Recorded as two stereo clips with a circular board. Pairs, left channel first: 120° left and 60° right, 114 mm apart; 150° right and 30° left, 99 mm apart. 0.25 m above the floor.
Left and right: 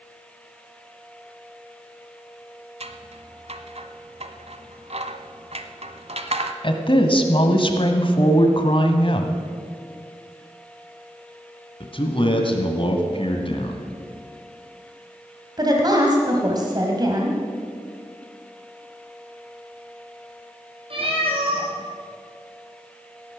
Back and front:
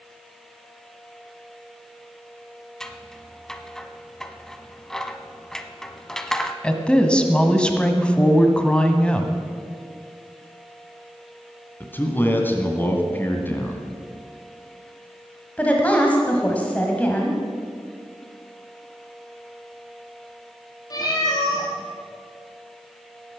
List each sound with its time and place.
2.8 s scissors: 65° right, 0.8 m
6.6 s a woman speaking: 135° left, 1.5 m
11.8 s a man speaking: 145° left, 2 m
15.6 s a woman speaking: 85° right, 1.9 m
20.9 s a cat meowing: 100° right, 4.5 m